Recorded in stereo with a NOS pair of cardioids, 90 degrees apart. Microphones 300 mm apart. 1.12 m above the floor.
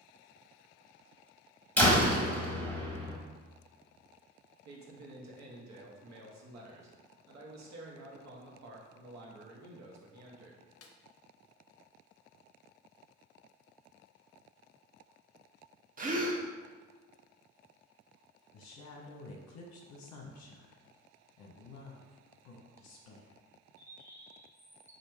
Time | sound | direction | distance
1.8 | a door slam | 5° left | 1.5 m
4.7 | a man speaking | 60° right | 1.1 m
10.8 | a snare drum | 55° left | 0.6 m
16.0 | a gasp | 30° right | 0.7 m
18.5 | a woman speaking | 60° left | 0.7 m
23.8 | a bird | 10° right | 0.8 m